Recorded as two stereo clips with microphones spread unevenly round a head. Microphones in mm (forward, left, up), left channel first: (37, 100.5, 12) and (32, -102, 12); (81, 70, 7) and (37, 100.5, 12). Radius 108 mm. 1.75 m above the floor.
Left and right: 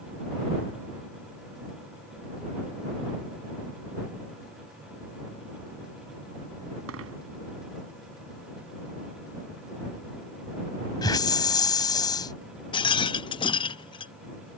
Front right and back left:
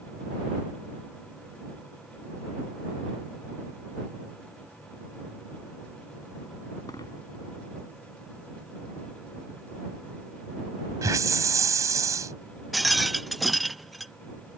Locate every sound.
6.9 s a dropped coin: 80° right
11.0 s a hiss: 160° left
12.7 s a rattle: 65° left